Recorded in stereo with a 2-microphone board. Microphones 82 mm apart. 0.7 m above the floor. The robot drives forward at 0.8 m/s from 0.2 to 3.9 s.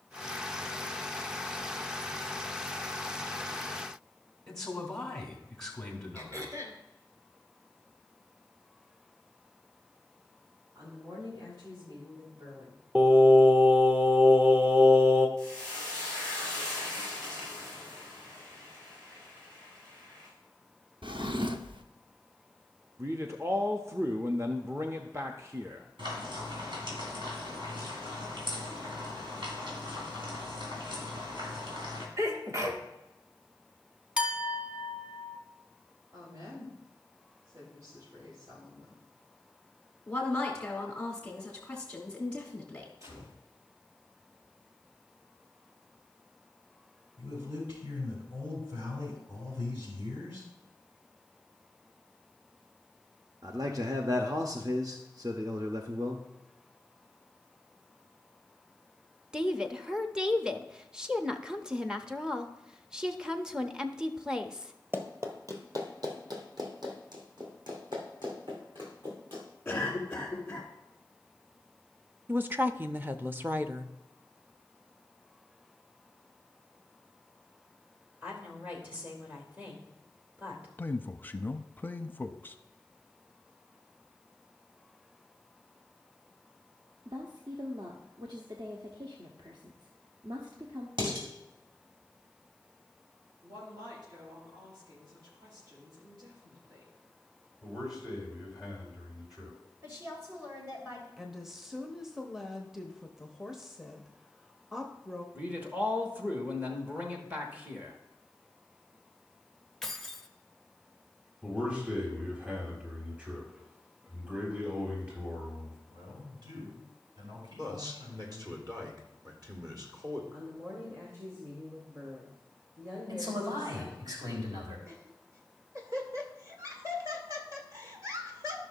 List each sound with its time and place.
4.5 s a man speaking: 5° left (ahead or behind), 2.5 m
6.2 s throat clearing: 45° right (ahead or behind), 1.6 m
10.8 s a woman speaking: 75° right (ahead or behind), 4 m
12.9 s singing: 20° right (ahead or behind), 1.1 m
15.4 s frying: 45° right (ahead or behind), 5 m
21.0 s a drawer: 90° right, 0.6 m
23.0 s a man speaking: 35° right (ahead or behind), 0.6 m
26.0 s frying: 75° right (ahead or behind), 2.5 m
32.2 s a sneeze: 40° right (ahead or behind), 1.7 m
34.2 s a clink: 15° right (ahead or behind), 1.1 m
36.1 s a woman speaking: 50° right (ahead or behind), 3.5 m
40.1 s a woman speaking: 15° left (ahead or behind), 2.5 m
43.0 s a gunshot: 40° right (ahead or behind), 5 m
47.2 s a man speaking: 30° right (ahead or behind), 5 m
53.4 s a man speaking: 45° right (ahead or behind), 0.8 m
59.3 s a woman speaking: 10° right (ahead or behind), 0.7 m
64.9 s running footsteps: 30° right (ahead or behind), 1.1 m; by 69.4 s 70° right (ahead or behind), 4 m
69.7 s a cough: 15° left (ahead or behind), 3 m
72.3 s a woman speaking: 25° right (ahead or behind), 0.5 m
78.2 s a woman speaking: 20° right (ahead or behind), 2.5 m
80.8 s a man speaking: 25° left (ahead or behind), 0.5 m
87.0 s a woman speaking: 60° right (ahead or behind), 1.0 m
91.0 s dishes clattering: 85° right, 3 m
93.4 s a woman speaking: 60° right (ahead or behind), 4 m
97.6 s a man speaking: 15° right (ahead or behind), 4 m
99.8 s a woman speaking: 35° right (ahead or behind), 4 m
101.2 s a woman speaking: 5° right (ahead or behind), 0.9 m
105.3 s a man speaking: 20° right (ahead or behind), 1.4 m
109.8 s keys jangling: 5° left (ahead or behind), 0.7 m
111.4 s a man speaking: 20° right (ahead or behind), 5 m
115.9 s a man speaking: 55° right (ahead or behind), 5.5 m
117.6 s a man speaking: 60° right (ahead or behind), 2 m
120.3 s a woman speaking: 40° right (ahead or behind), 1.8 m
123.1 s a man speaking: 55° right (ahead or behind), 3.5 m
124.9 s laughter: 45° right (ahead or behind), 1.7 m